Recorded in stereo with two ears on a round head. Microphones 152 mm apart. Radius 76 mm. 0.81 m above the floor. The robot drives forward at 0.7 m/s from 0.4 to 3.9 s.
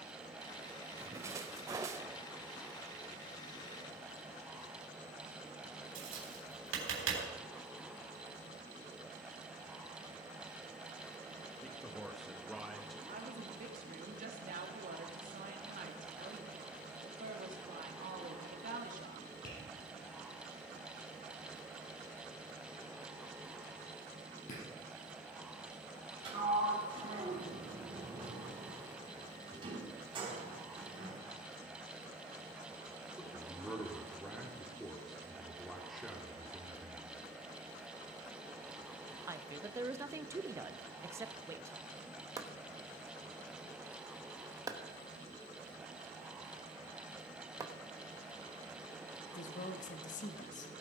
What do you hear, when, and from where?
1.0 s a splash: 15° right (ahead or behind), 0.7 m
6.0 s tapping: 85° right, 3.5 m
11.6 s a man speaking: centre (ahead or behind), 1.1 m
13.1 s a woman speaking: 50° right (ahead or behind), 1.7 m
19.4 s tapping: 55° left (ahead or behind), 5.5 m
26.2 s a sliding door: 30° right (ahead or behind), 4 m
33.2 s a man speaking: centre (ahead or behind), 1.8 m
39.3 s a woman speaking: 15° right (ahead or behind), 0.5 m
42.4 s chopping: 20° right (ahead or behind), 1.0 m
49.3 s a woman speaking: 45° left (ahead or behind), 1.0 m